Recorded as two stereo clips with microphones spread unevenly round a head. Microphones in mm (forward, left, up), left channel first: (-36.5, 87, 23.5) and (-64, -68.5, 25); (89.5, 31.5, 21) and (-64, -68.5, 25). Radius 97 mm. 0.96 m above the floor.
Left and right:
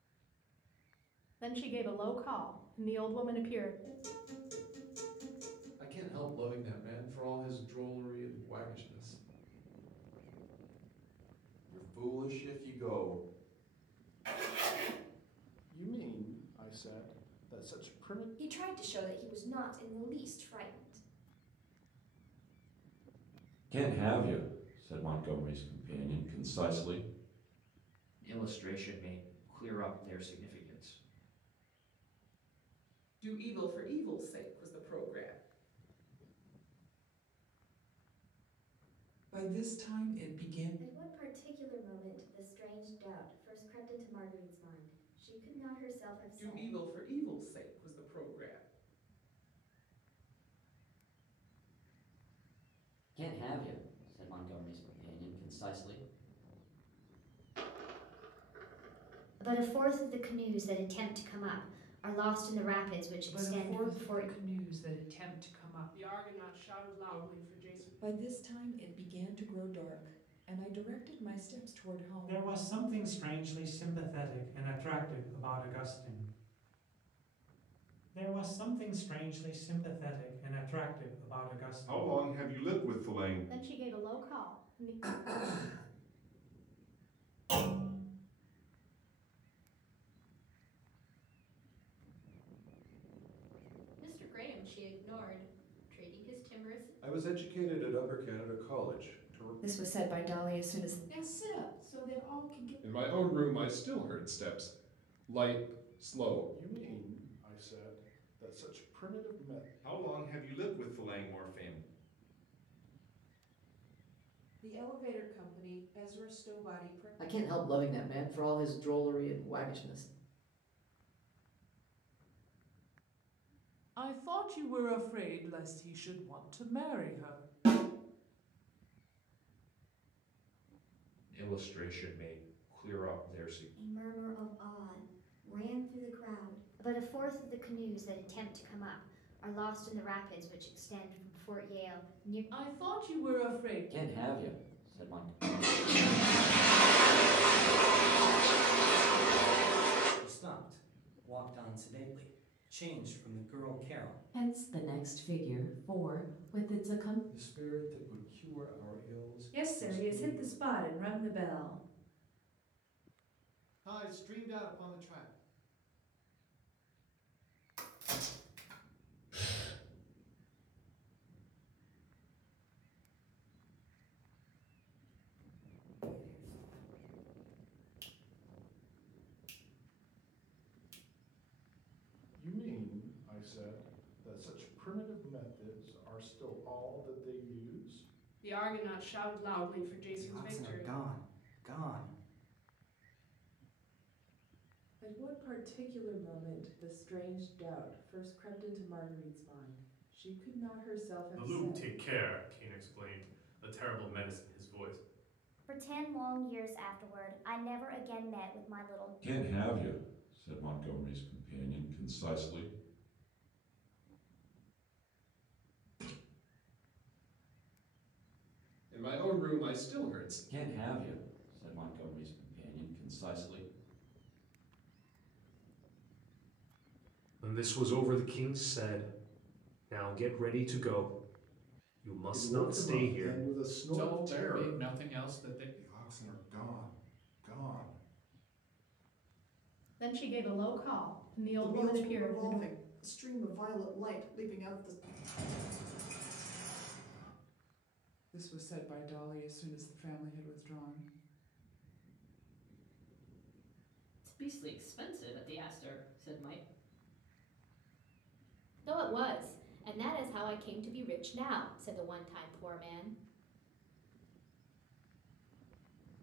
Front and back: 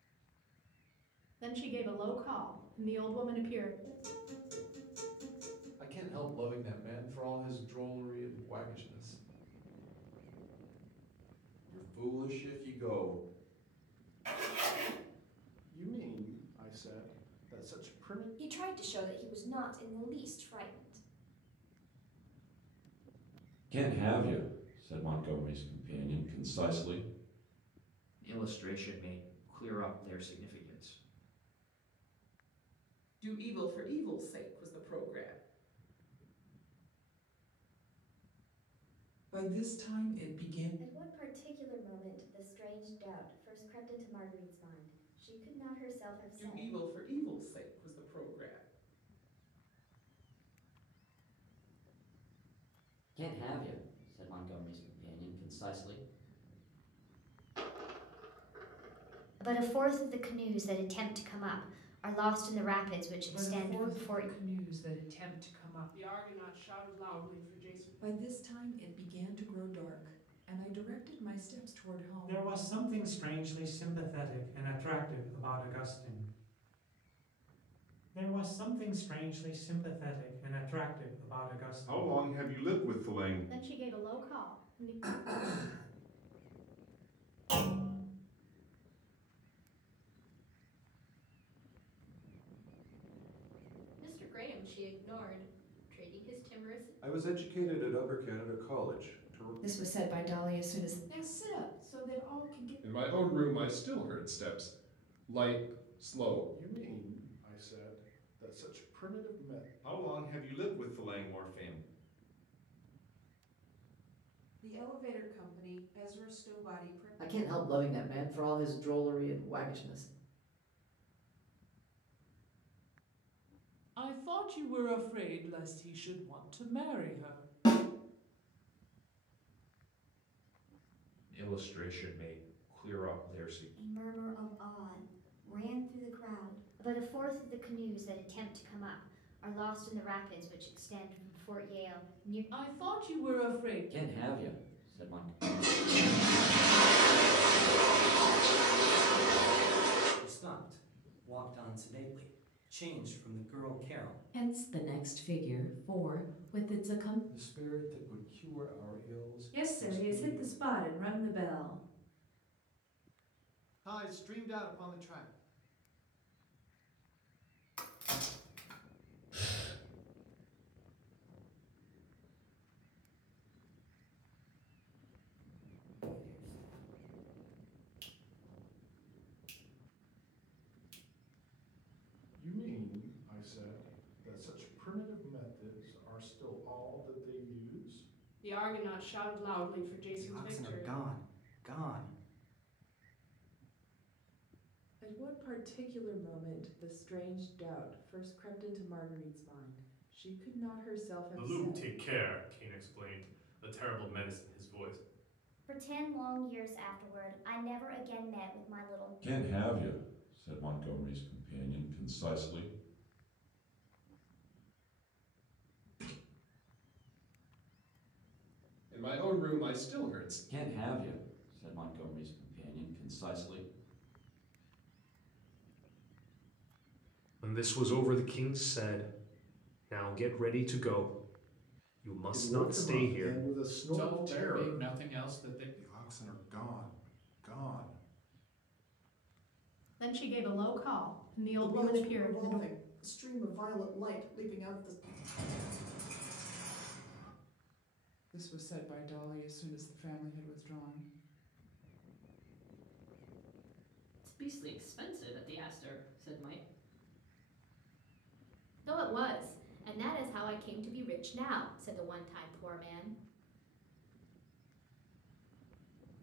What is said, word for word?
Then she gave a low call, and the old woman appeared. I can't help loving that man for all his drollery and waggishness. You're foolish if you go. You mean, I said, that such primitive... He tried to show that he was not in the least frightened. Can't have you, said Montgomery's companion concisely. The illustration may clear up their significance. Do evil for evil's sake was the program. By this time it began... At what particular moment the strange doubt first crept into Marguerite's mind, she could not herself have said. Do evil for evil's sake was the program. Can't have you, said Montgomery's companion concisely. But a fourth of the canoes that attempt to come up are lost in the rapids which extend from Fort... But a fourth of the canoes that attempt to come up. The Argonauts shouted loudly for Jason. By this time it began to grow dark, and I directed my steps toward home. There was something strangely sympathetic and attractive about Augustine. There was something strangely sympathetic and attractive about Augustine. How long have you lived with Thelaine? Then she gave a low call. Mister Graham she ignored, trading his timorous... I was educated at Upper Canada College. This was said by Dolly as soon as... Now sit up, so that all can get... In my own room, I still heard steps. Light, slow. You mean, I said, that such primitive men... How long have you lived with Thelaine Morphine? The elevator company, Ezra Stowbody... I can't help loving that man for all his drollery and waggishness. I thought you were afraid lest he should want to marry her. Illustration may clear up their secret. A murmur of awe ran through the crowd. About a fourth of the canoes that attempt to come up are lost in the rapids which extend from Fort Yale near... I thought you were afraid. Can't have you, said Montgomery. He stopped, walked on sedately, changed from the girl Carol. Hence the next figure, four, with its accompaniment. The spirit that would cure our ills. Yes, sir, he has hit the spot and rung the bell. Tide streamed out upon the track. You mean, I said, that such primitive methods are still all that they use? The Argonauts shouted loudly for Jason's victory. The oxen are gone, gone. At what particular moment the strange doubt first crept into Marguerite's mind, she could not herself have said. Leloup, take care, Kane explained, a terrible menace in his voice. For ten long years afterward, I never again met with my little... Can't have you, said Montgomery's companion concisely. In my own room, I still heard... Can't have you, said Montgomery's companion concisely. When this was over, the king said, "Now get ready to go. You must not stay here." With a snort of terror. There being nothing else that they... The oxen are gone, gone. Then she gave a low call, and the old woman appeared. Revolving, a stream of violet light leaping out of the... This was said by Dolly as soon as the family had withdrawn. It's beastly expensive at the Astor, said Mike. Though it was, and that is how I came to be rich now, said the one-time poor man.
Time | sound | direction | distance
1.4 | a woman speaking | 160° left | 0.7 m
3.8 | a guitar | 140° left | 1.8 m
5.8 | a man speaking | 95° right | 1.6 m
11.7 | a man speaking | 160° right | 1.4 m
14.2 | a zipper | 95° right | 1.7 m
15.7 | a man speaking | 140° left | 0.6 m
18.4 | a woman speaking | 100° right | 0.9 m
23.7 | a man speaking | 165° right | 0.7 m
28.2 | a man speaking | 55° left | 0.9 m
33.2 | a woman speaking | 65° left | 1.0 m
39.3 | a woman speaking | 135° right | 1.8 m
40.8 | a woman speaking | 95° right | 1.6 m
46.4 | a woman speaking | 95° left | 1.2 m
53.2 | a man speaking | 75° left | 0.7 m
57.5 | a dropped coin | 80° right | 0.7 m
59.4 | a woman speaking | 60° right | 0.9 m
63.3 | a woman speaking | straight behind | 1.1 m
65.9 | a woman speaking | 105° right | 1.4 m
68.0 | a woman speaking | 145° right | 1.0 m
72.3 | a man speaking | 115° right | 1.6 m
78.1 | a man speaking | 115° left | 1.4 m
81.9 | a man speaking | 135° right | 1.6 m
83.5 | a woman speaking | 130° right | 1.4 m
85.0 | throat clearing | 145° left | 1.1 m
87.5 | a clunk | 140° right | 1.8 m
94.0 | a woman speaking | 115° right | 1.8 m
97.0 | a man speaking | 75° right | 1.3 m
99.6 | a woman speaking | 175° right | 1.1 m
101.1 | a woman speaking | 100° left | 1.4 m
102.8 | a man speaking | 135° right | 0.6 m
106.5 | a man speaking | 135° right | 0.9 m
109.8 | a man speaking | 85° left | 0.9 m
114.6 | a woman speaking | 145° right | 1.1 m
117.2 | a man speaking | 140° left | 1.2 m
124.0 | a woman speaking | 150° right | 0.6 m
127.7 | a snare drum | 35° right | 0.7 m
131.3 | a man speaking | 85° left | 1.3 m
133.8 | a woman speaking | 115° right | 1.5 m
136.8 | a woman speaking | 150° left | 1.2 m
142.5 | a woman speaking | 100° right | 1.3 m
143.9 | a man speaking | 165° right | 1.1 m
145.4 | a toilet flushing | 155° left | 0.7 m
150.2 | a man speaking | 120° right | 0.9 m
154.3 | a woman speaking | 15° left | 0.8 m
157.3 | a man speaking | 65° right | 1.0 m
159.5 | a woman speaking | 135° right | 1.7 m
163.8 | a man speaking | 60° right | 1.1 m
167.8 | a crack | 45° right | 1.0 m
169.3 | breathing | 85° left | 1.2 m
176.0 | a finger snap | 165° right | 0.9 m
182.4 | a man speaking | straight behind | 1.6 m
188.4 | a woman speaking | 95° left | 0.8 m
190.2 | a man speaking | 65° right | 0.7 m
195.0 | a woman speaking | 45° right | 0.7 m
201.3 | a man speaking | 110° right | 1.5 m
205.7 | a woman speaking | 175° right | 0.7 m
209.2 | a man speaking | 70° left | 1.4 m
216.0 | a splash | 160° right | 0.8 m
218.9 | a man speaking | 95° right | 1.6 m
220.5 | a man speaking | 55° right | 1.0 m
227.4 | a man speaking | 50° right | 0.6 m
232.3 | a man speaking | 70° right | 0.8 m
233.9 | a man speaking | 115° right | 0.9 m
235.8 | a man speaking | 55° right | 1.1 m
240.0 | a woman speaking | 45° left | 0.6 m
241.6 | a woman speaking | 90° left | 1.1 m
245.0 | keys jangling | 145° left | 1.8 m
248.3 | a woman speaking | 50° left | 0.7 m
254.2 | a woman speaking | 130° left | 1.7 m
258.9 | a woman speaking | 155° right | 1.0 m